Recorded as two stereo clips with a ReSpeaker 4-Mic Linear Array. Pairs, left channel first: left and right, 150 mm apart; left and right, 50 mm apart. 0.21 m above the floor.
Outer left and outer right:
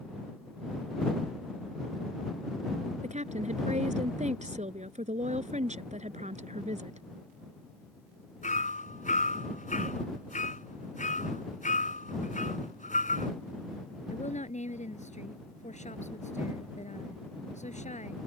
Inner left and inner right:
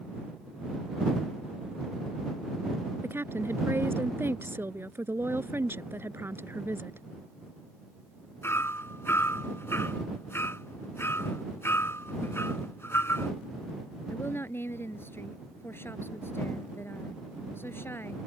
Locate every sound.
3.0 s a woman speaking: 50° right (ahead or behind)
8.4 s hammering: 60° left (ahead or behind)
14.1 s a woman speaking: 50° left (ahead or behind)